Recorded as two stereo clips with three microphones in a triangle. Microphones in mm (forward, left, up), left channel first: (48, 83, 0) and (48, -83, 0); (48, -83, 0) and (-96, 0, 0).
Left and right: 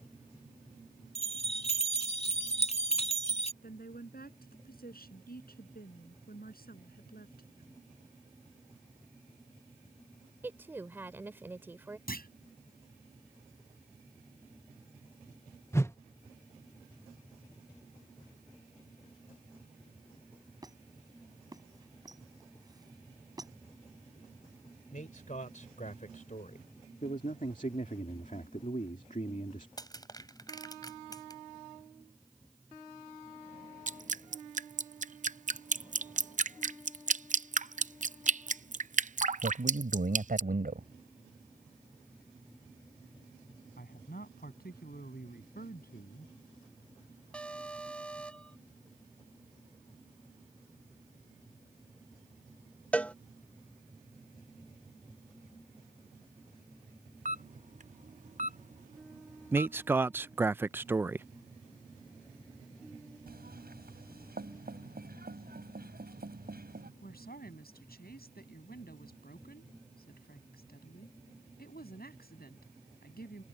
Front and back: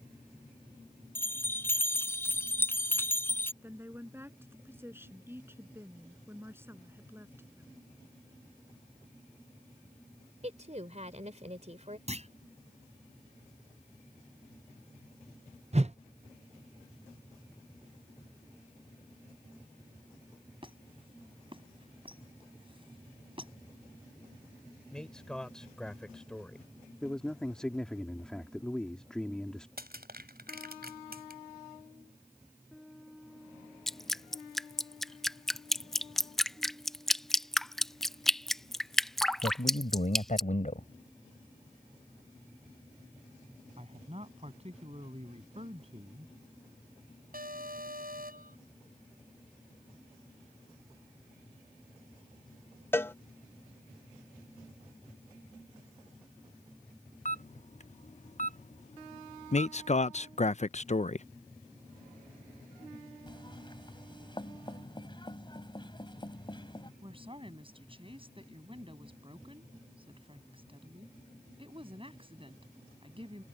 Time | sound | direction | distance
1.1 | a bell | 45° left | ?
3.6 | a woman speaking | 75° left | ?
10.4 | a woman speaking | 165° right | ?
12.1 | a clunk | 105° left | ?
15.7 | a whoosh | 155° left | ?
20.6 | a squeak | 155° right | ?
24.9 | a man speaking | 55° left | ?
27.0 | a man speaking | 55° left | ?
29.8 | crushing | 155° left | ?
33.9 | dripping | 120° right | ?
39.4 | a man speaking | 65° right | ?
43.8 | a man speaking | 100° left | ?
47.3 | an alarm | 175° left | ?
52.9 | a cowbell | 20° left | ?
57.2 | a camera shutter | 65° right | ?
59.5 | a man speaking | 15° right | ?
63.3 | knocking | 90° right | ?
67.0 | a woman speaking | 95° left | ?